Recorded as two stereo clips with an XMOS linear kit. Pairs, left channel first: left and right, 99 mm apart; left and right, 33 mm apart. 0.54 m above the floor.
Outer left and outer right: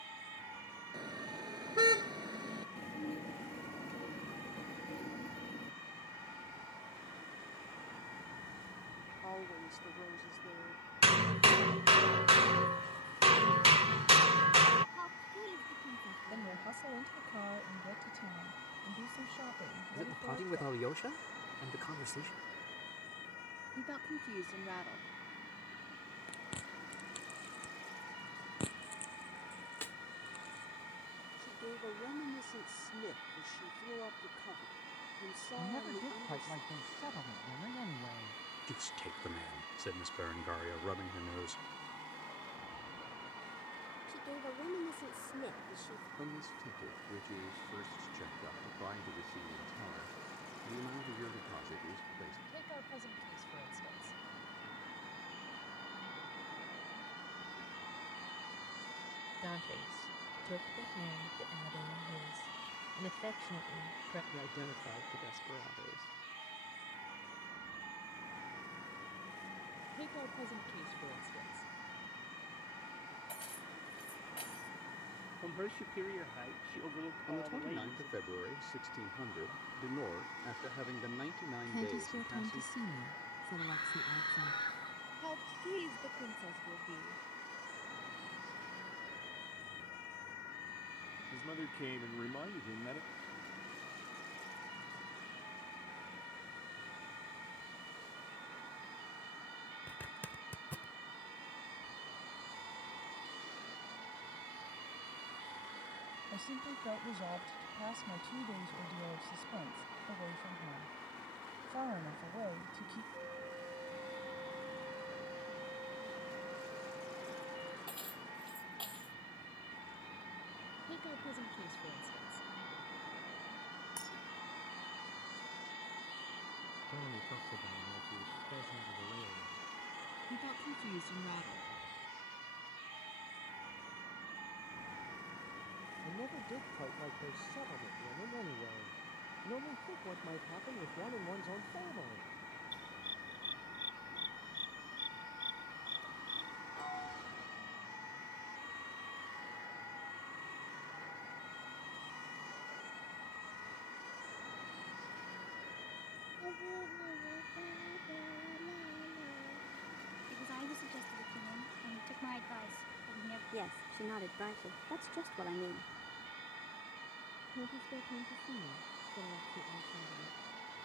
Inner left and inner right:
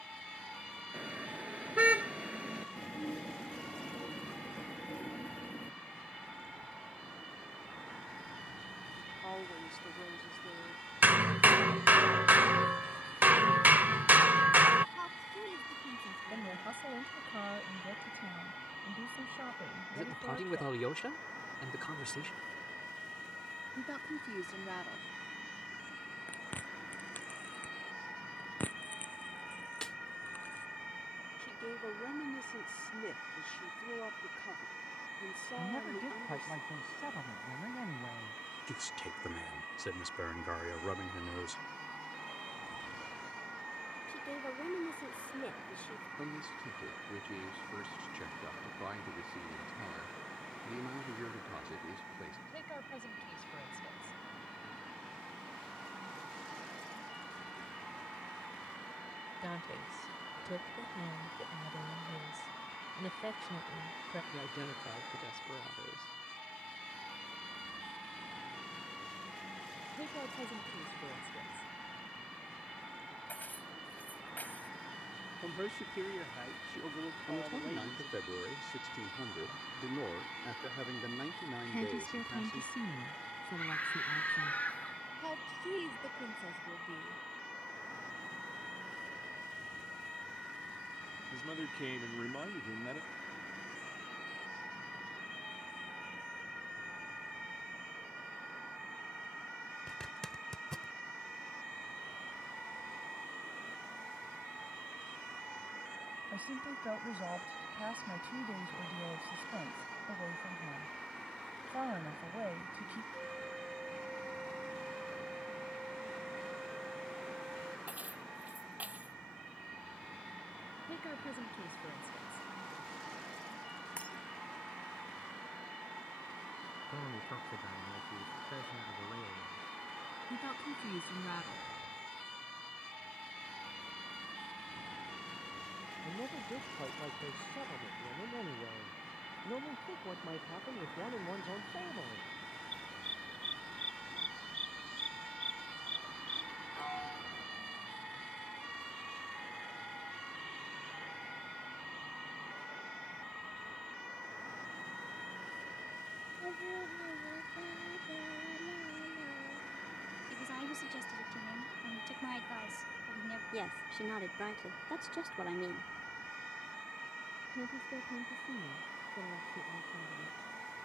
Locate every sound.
0.9 s a car horn: 45° right (ahead or behind)
2.8 s dishes clattering: 85° left
9.2 s a woman speaking: 30° left (ahead or behind)
11.0 s hammering: 75° right (ahead or behind)
14.9 s a woman speaking: 15° right (ahead or behind)
16.3 s a woman speaking: 70° right (ahead or behind)
19.9 s a man speaking: 30° left (ahead or behind)
23.8 s a woman speaking: 5° right (ahead or behind)
26.3 s chewing: 65° left (ahead or behind)
29.8 s a snare drum: 20° left (ahead or behind)
31.4 s a woman speaking: 40° left (ahead or behind)
35.6 s a man speaking: 30° left (ahead or behind)
38.7 s a man speaking: 5° right (ahead or behind)
44.1 s a woman speaking: 50° left (ahead or behind)
46.2 s a man speaking: 35° right (ahead or behind)
52.5 s a woman speaking: 35° left (ahead or behind)
59.4 s a woman speaking: 5° left (ahead or behind)
64.3 s a woman speaking: 35° left (ahead or behind)
70.0 s a woman speaking: 85° left
73.3 s keys jangling: 70° left (ahead or behind)
75.4 s a man speaking: 15° right (ahead or behind)
77.3 s a man speaking: centre (ahead or behind)
81.7 s a woman speaking: 40° left (ahead or behind)
83.6 s a scream: 55° left (ahead or behind)
85.2 s a woman speaking: centre (ahead or behind)
91.3 s a man speaking: 20° left (ahead or behind)
99.9 s a zipper: 20° left (ahead or behind)
106.3 s a woman speaking: 55° right (ahead or behind)
113.1 s a flute: 55° right (ahead or behind)
117.9 s keys jangling: 55° right (ahead or behind)
120.9 s a woman speaking: 75° left (ahead or behind)
124.0 s breaking glass: 45° left (ahead or behind)
126.9 s a man speaking: 80° left
130.3 s a woman speaking: 80° left
136.0 s a man speaking: 45° left (ahead or behind)
142.7 s a dog barking: 40° left (ahead or behind)
146.8 s a piano: 55° left (ahead or behind)
156.4 s singing: 40° left (ahead or behind)
160.3 s a woman speaking: 10° left (ahead or behind)
163.5 s a woman speaking: 25° right (ahead or behind)
167.5 s a woman speaking: 45° left (ahead or behind)